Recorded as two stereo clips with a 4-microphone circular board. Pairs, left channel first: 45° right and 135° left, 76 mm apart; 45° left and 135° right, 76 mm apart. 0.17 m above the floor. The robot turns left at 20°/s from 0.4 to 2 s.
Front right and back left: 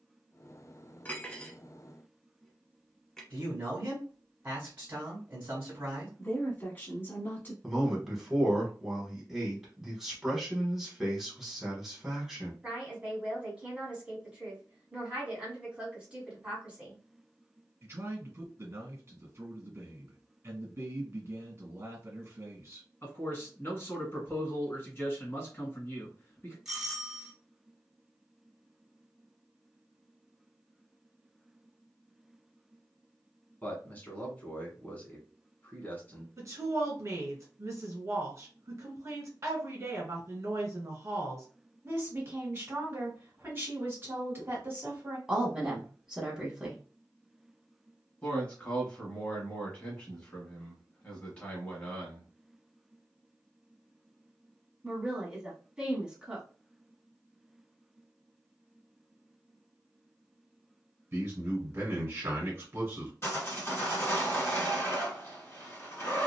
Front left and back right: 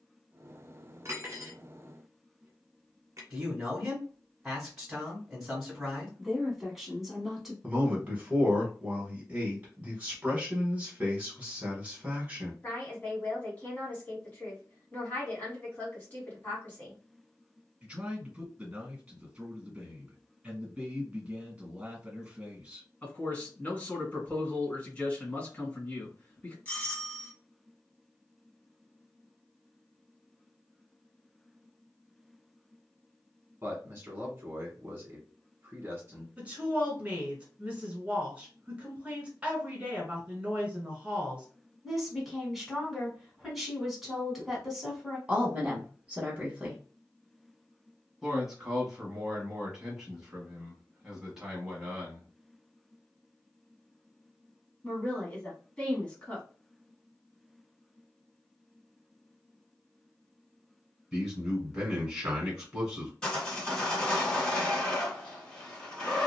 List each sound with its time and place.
1.1 s cutlery clinking: 105° right, 1.0 m; by 3.2 s 125° right, 1.0 m
3.3 s a man speaking: 160° left, 1.5 m
6.2 s a woman speaking: 55° right, 1.2 m
7.6 s a man speaking: 145° right, 1.0 m
12.6 s a woman speaking: 80° left, 1.5 m
17.8 s a man speaking: 160° left, 1.9 m
23.0 s a man speaking: 15° right, 1.9 m
26.6 s a doorbell: 60° left, 1.8 m
33.6 s a man speaking: 95° right, 1.6 m
36.4 s a woman speaking: 160° left, 1.4 m
41.8 s a woman speaking: 145° left, 1.5 m
45.3 s a woman speaking: 165° right, 1.0 m
48.2 s a man speaking: 65° right, 1.0 m
54.8 s a woman speaking: 85° left, 1.1 m
61.1 s a man speaking: 145° left, 1.7 m
63.2 s sawing: 30° right, 2.0 m